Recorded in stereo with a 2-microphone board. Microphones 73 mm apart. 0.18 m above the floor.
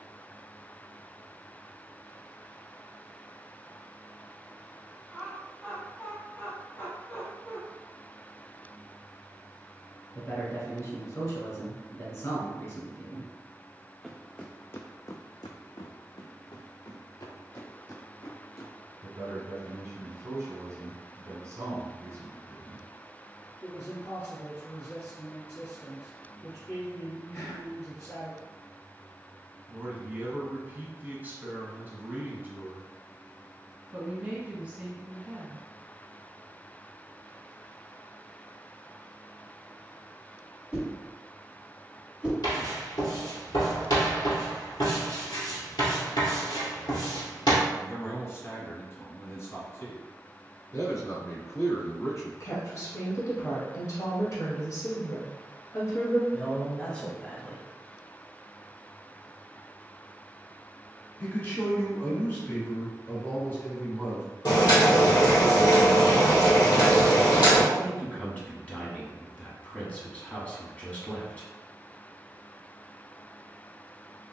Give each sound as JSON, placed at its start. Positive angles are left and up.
{"t": 5.1, "sound": "laughter", "side_deg": -5, "distance_m": 1.4}
{"t": 10.2, "sound": "a man speaking", "side_deg": 45, "distance_m": 1.7}
{"t": 14.0, "sound": "footsteps", "side_deg": 5, "distance_m": 0.7}
{"t": 19.0, "sound": "a man speaking", "side_deg": -45, "distance_m": 1.5}
{"t": 23.6, "sound": "a man speaking", "side_deg": 35, "distance_m": 1.6}
{"t": 27.3, "sound": "whispering", "side_deg": 35, "distance_m": 1.6}
{"t": 29.7, "sound": "a man speaking", "side_deg": -25, "distance_m": 1.1}
{"t": 33.9, "sound": "a woman speaking", "side_deg": -15, "distance_m": 1.3}
{"t": 40.7, "sound": "a whoosh", "side_deg": -15, "distance_m": 1.3}
{"t": 42.4, "sound": "writing", "side_deg": 75, "distance_m": 1.8}
{"t": 47.7, "sound": "a man speaking", "side_deg": 40, "distance_m": 1.5}
{"t": 50.7, "sound": "a man speaking", "side_deg": 45, "distance_m": 1.8}
{"t": 52.4, "sound": "a woman speaking", "side_deg": 50, "distance_m": 1.8}
{"t": 56.3, "sound": "a man speaking", "side_deg": 15, "distance_m": 1.0}
{"t": 61.2, "sound": "a man speaking", "side_deg": 30, "distance_m": 1.7}
{"t": 64.5, "sound": "boiling", "side_deg": 70, "distance_m": 1.7}
{"t": 67.7, "sound": "a man speaking", "side_deg": 20, "distance_m": 1.2}